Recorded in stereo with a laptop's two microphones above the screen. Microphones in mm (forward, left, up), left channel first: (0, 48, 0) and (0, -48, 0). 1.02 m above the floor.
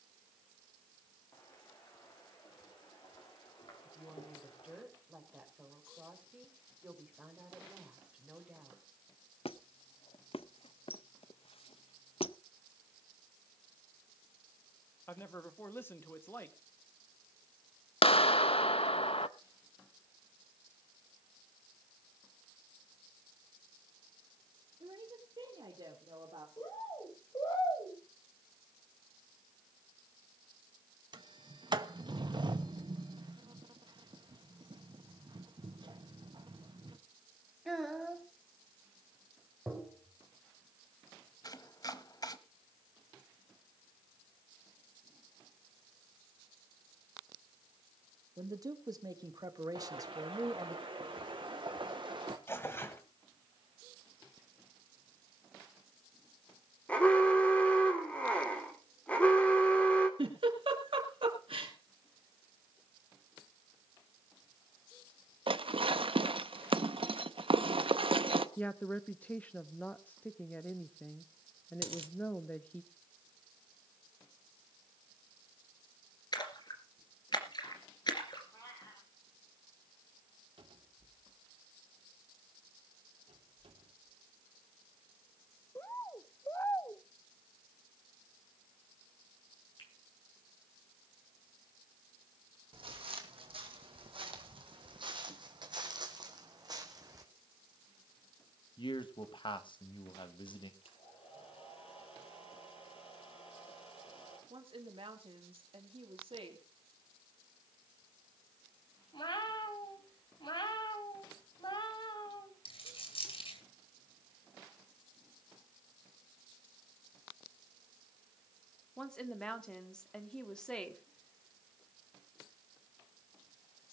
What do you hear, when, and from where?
1.3 s footsteps: 40° left (ahead or behind), 8.5 m; by 4.8 s 50° left (ahead or behind), 7.5 m
3.8 s a woman speaking: 10° right (ahead or behind), 4.5 m
9.4 s a squeak: 80° left, 0.5 m
15.1 s a man speaking: 25° left (ahead or behind), 1.8 m
18.0 s a clap: 80° left, 0.5 m
24.8 s a woman speaking: 50° right (ahead or behind), 3.5 m
26.6 s a bird: 45° left (ahead or behind), 6.5 m
31.1 s a sliding door: 50° right (ahead or behind), 1.2 m
37.6 s a child speaking: 5° right (ahead or behind), 1.1 m
39.7 s tapping: 5° right (ahead or behind), 3 m
41.4 s chopping: 40° left (ahead or behind), 1.1 m
48.4 s a man speaking: 40° right (ahead or behind), 1.7 m
49.8 s footsteps: 60° right (ahead or behind), 4 m; by 52.4 s 55° right (ahead or behind), 2.0 m
52.5 s tearing paper: 25° left (ahead or behind), 1.9 m
56.9 s an alarm: 15° left (ahead or behind), 3 m
60.2 s a giggle: 65° right (ahead or behind), 2.5 m
65.5 s dishes clattering: 65° right (ahead or behind), 0.6 m
68.6 s a woman speaking: 15° left (ahead or behind), 0.5 m
71.8 s a dropped coin: 70° right (ahead or behind), 1.3 m
76.3 s a splash: 45° left (ahead or behind), 2.5 m
78.5 s a cat meowing: 40° left (ahead or behind), 5.5 m
80.6 s a cupboard door: 75° right (ahead or behind), 3 m
85.8 s a bird: 25° left (ahead or behind), 0.5 m
89.8 s a finger snap: 55° left (ahead or behind), 9 m
92.7 s footsteps: 70° right (ahead or behind), 2.5 m; by 97.2 s 40° right (ahead or behind), 3 m
98.8 s a man speaking: 55° left (ahead or behind), 1.3 m
100.8 s a hair dryer: 70° left (ahead or behind), 6.5 m
104.5 s a woman speaking: 70° right (ahead or behind), 2.5 m
109.1 s a cat meowing: 50° left (ahead or behind), 2 m
112.7 s a dropped coin: 70° left (ahead or behind), 3.5 m
119.0 s a woman speaking: 10° left (ahead or behind), 1.8 m